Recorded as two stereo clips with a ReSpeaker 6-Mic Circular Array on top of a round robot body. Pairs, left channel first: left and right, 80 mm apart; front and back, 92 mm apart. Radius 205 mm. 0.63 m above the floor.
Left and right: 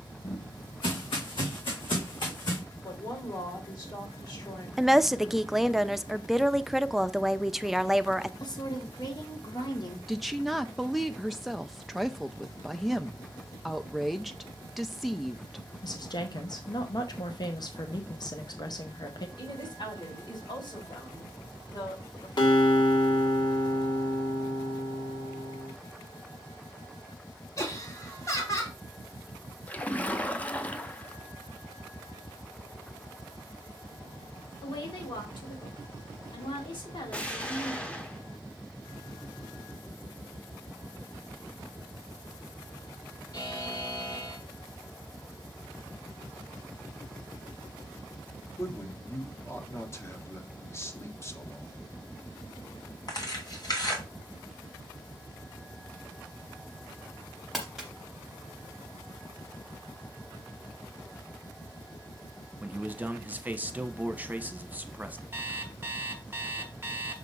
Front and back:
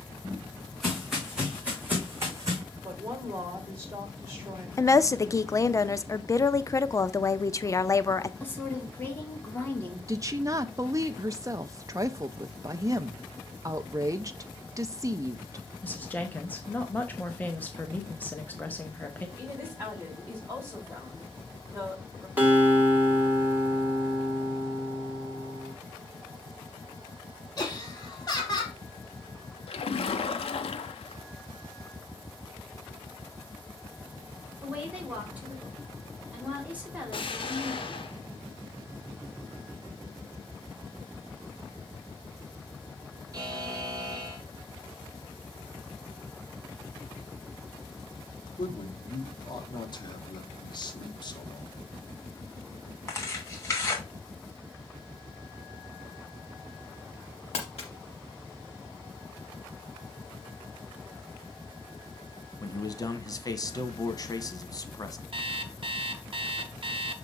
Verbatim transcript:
But one rod is not destroying. And most of the geek landowners are bitterly critical of the way we treat our labor. A sort of grating, grinding. Did she not believe herself trifled with by him? Outraged, deceived. Missus Jenkins, not much more famous for meekness in expressing her opinion. In this album is also found the away they walked to, and while Isabella was Goodwin, you ought not to have let me sleep so long. When he was dumb, his face still bore traces of suppressed.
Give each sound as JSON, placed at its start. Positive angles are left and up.
{"t": 0.2, "sound": "footsteps", "azimuth_deg": 80, "distance_m": 3.0}
{"t": 2.8, "sound": "a woman speaking", "azimuth_deg": 120, "distance_m": 2.0}
{"t": 4.8, "sound": "a woman speaking", "azimuth_deg": -5, "distance_m": 0.7}
{"t": 8.4, "sound": "a woman speaking", "azimuth_deg": 65, "distance_m": 2.5}
{"t": 10.1, "sound": "a woman speaking", "azimuth_deg": 180, "distance_m": 0.6}
{"t": 15.8, "sound": "a woman speaking", "azimuth_deg": 70, "distance_m": 1.2}
{"t": 19.4, "sound": "a woman speaking", "azimuth_deg": 110, "distance_m": 5.5}
{"t": 22.4, "sound": "a guitar", "azimuth_deg": 110, "distance_m": 2.0}
{"t": 27.6, "sound": "laughter", "azimuth_deg": 50, "distance_m": 2.5}
{"t": 29.7, "sound": "a splash", "azimuth_deg": 15, "distance_m": 0.6}
{"t": 34.6, "sound": "a woman speaking", "azimuth_deg": 105, "distance_m": 3.0}
{"t": 37.1, "sound": "an explosion", "azimuth_deg": 15, "distance_m": 1.5}
{"t": 43.3, "sound": "a buzzer", "azimuth_deg": 125, "distance_m": 2.5}
{"t": 48.6, "sound": "a man speaking", "azimuth_deg": 35, "distance_m": 1.7}
{"t": 53.1, "sound": "tearing paper", "azimuth_deg": 60, "distance_m": 3.0}
{"t": 57.5, "sound": "crumpling", "azimuth_deg": -5, "distance_m": 0.6}
{"t": 62.6, "sound": "a man speaking", "azimuth_deg": -30, "distance_m": 1.3}
{"t": 65.3, "sound": "an alarm clock", "azimuth_deg": -155, "distance_m": 0.7}